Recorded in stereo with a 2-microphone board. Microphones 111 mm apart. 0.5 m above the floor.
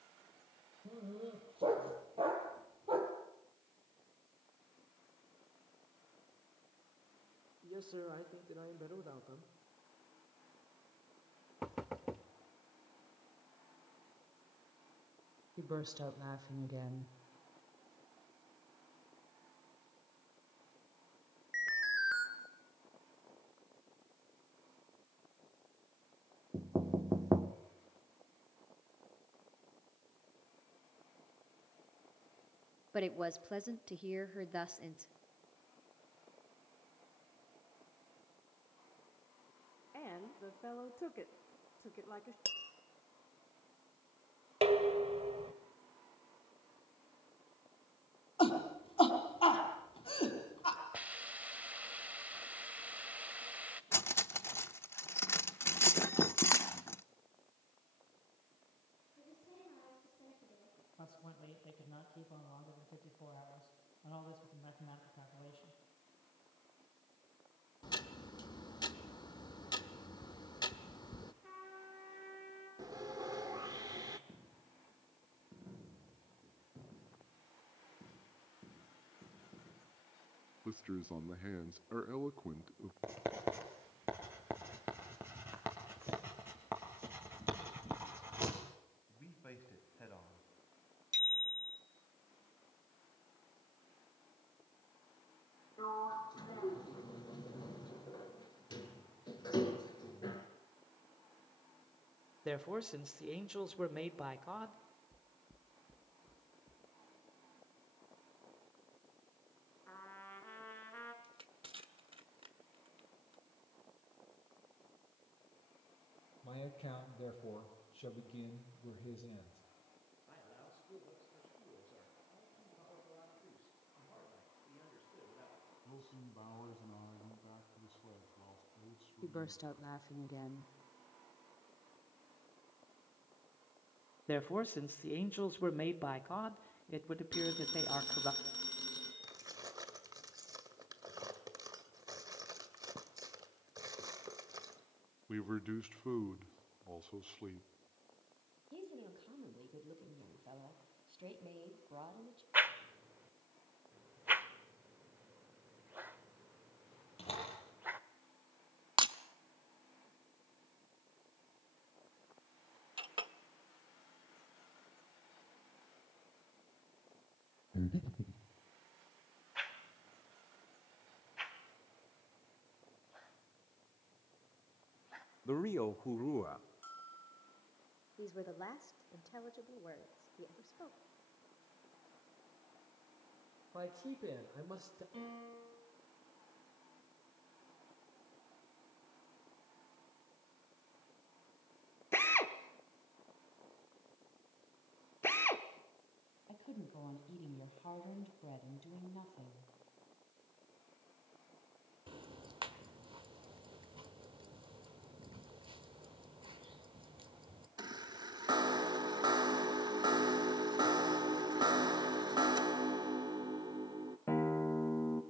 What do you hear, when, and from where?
0.8 s a dog barking: 55° right (ahead or behind), 4 m
7.6 s a man speaking: 50° right (ahead or behind), 1.8 m
11.6 s knocking: centre (ahead or behind), 0.8 m
15.6 s a woman speaking: 35° right (ahead or behind), 1.7 m
21.5 s an alarm: 10° right (ahead or behind), 4.5 m
26.5 s knocking: 35° right (ahead or behind), 1.0 m
32.9 s a woman speaking: 10° right (ahead or behind), 0.8 m
39.9 s a woman speaking: 20° left (ahead or behind), 1.3 m
42.5 s tapping: 60° right (ahead or behind), 1.0 m
44.6 s dishes clattering: 65° right (ahead or behind), 1.6 m
48.4 s a shout: 55° left (ahead or behind), 4.5 m
50.9 s a hiss: 15° right (ahead or behind), 1.0 m
53.9 s cutlery clinking: 25° left (ahead or behind), 0.5 m
56.5 s breaking glass: 25° left (ahead or behind), 0.9 m
59.2 s a woman speaking: 35° left (ahead or behind), 7.5 m
61.0 s a man speaking: 70° left (ahead or behind), 4.5 m
67.8 s ticking: 40° left (ahead or behind), 0.9 m
71.4 s a trumpet: 5° right (ahead or behind), 9 m
72.8 s sawing: 35° right (ahead or behind), 1.3 m
74.3 s a dropped coin: 20° right (ahead or behind), 8.5 m
80.7 s a man speaking: 10° right (ahead or behind), 0.7 m
83.0 s writing: 20° right (ahead or behind), 3 m
89.1 s a man speaking: 15° left (ahead or behind), 3.5 m
91.1 s a bicycle bell: 40° right (ahead or behind), 3.5 m
95.8 s a sliding door: 40° left (ahead or behind), 2.5 m
102.5 s a man speaking: 5° right (ahead or behind), 1.7 m
105.1 s footsteps: 40° right (ahead or behind), 0.9 m
109.9 s a trumpet: 15° left (ahead or behind), 3.5 m
111.2 s crushing: 55° right (ahead or behind), 1.4 m
116.4 s a man speaking: 65° left (ahead or behind), 2.5 m
120.3 s a man speaking: 15° left (ahead or behind), 9.5 m
125.8 s a man speaking: 70° left (ahead or behind), 3.5 m
129.2 s a woman speaking: 35° left (ahead or behind), 0.9 m
134.3 s a man speaking: 15° left (ahead or behind), 1.2 m
137.3 s a phone ringing: 40° left (ahead or behind), 3 m
139.2 s keys jangling: 35° right (ahead or behind), 1.3 m
145.3 s a man speaking: 10° right (ahead or behind), 0.9 m
148.7 s a woman speaking: 50° right (ahead or behind), 3 m
152.5 s a whoosh: 20° right (ahead or behind), 0.8 m
157.2 s a door slam: 65° left (ahead or behind), 9.5 m
159.0 s breaking glass: 50° right (ahead or behind), 0.6 m
163.0 s a clink: 50° right (ahead or behind), 0.6 m
167.7 s breathing: 50° left (ahead or behind), 1.6 m
169.6 s a whoosh: 5° right (ahead or behind), 1.9 m
175.4 s a man speaking: 25° left (ahead or behind), 0.7 m
176.8 s a bell: 15° left (ahead or behind), 3 m
178.2 s a woman speaking: 35° left (ahead or behind), 1.6 m
183.7 s a man speaking: 35° right (ahead or behind), 2 m
185.1 s a piano: 55° right (ahead or behind), 5.5 m
192.1 s a drill: 20° left (ahead or behind), 1.2 m
196.5 s a woman speaking: 70° left (ahead or behind), 3 m
202.1 s ticking: 50° right (ahead or behind), 1.0 m
207.8 s a chime: 40° right (ahead or behind), 0.6 m
214.3 s a guitar: 25° left (ahead or behind), 1.3 m